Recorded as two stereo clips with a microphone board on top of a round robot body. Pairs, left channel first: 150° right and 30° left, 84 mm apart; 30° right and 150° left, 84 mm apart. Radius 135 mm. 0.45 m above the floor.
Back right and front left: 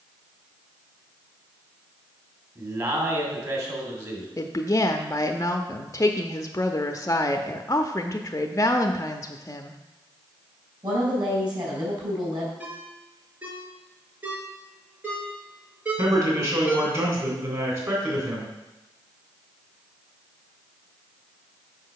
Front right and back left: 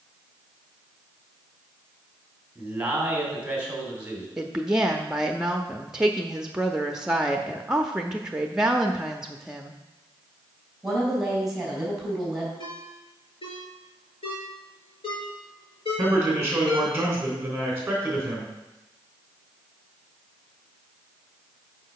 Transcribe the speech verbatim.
Lie at the threshold of Zeus. It began by Malcolm taking his brother aside and offering to trade valentines with him. One of the maids had a little poodle left. Pemberton is showing more judgment than I expected of him.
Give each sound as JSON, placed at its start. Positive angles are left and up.
{"t": 2.5, "sound": "a man speaking", "azimuth_deg": 80, "distance_m": 2.5}
{"t": 4.4, "sound": "a woman speaking", "azimuth_deg": -135, "distance_m": 0.8}
{"t": 10.8, "sound": "a woman speaking", "azimuth_deg": 65, "distance_m": 3.5}
{"t": 12.6, "sound": "a ringtone", "azimuth_deg": -40, "distance_m": 4.5}
{"t": 16.0, "sound": "a man speaking", "azimuth_deg": 80, "distance_m": 3.0}